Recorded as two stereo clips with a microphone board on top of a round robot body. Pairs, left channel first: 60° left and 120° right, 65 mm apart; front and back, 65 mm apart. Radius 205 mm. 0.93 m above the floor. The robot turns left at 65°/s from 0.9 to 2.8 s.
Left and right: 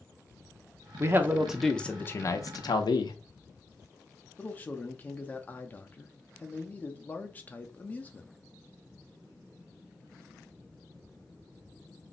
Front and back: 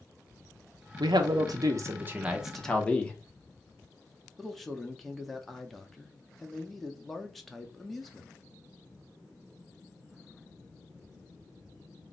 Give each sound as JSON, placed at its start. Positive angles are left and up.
{"t": 1.0, "sound": "a man speaking", "azimuth_deg": -170, "distance_m": 0.6}
{"t": 4.4, "sound": "a man speaking", "azimuth_deg": 85, "distance_m": 0.9}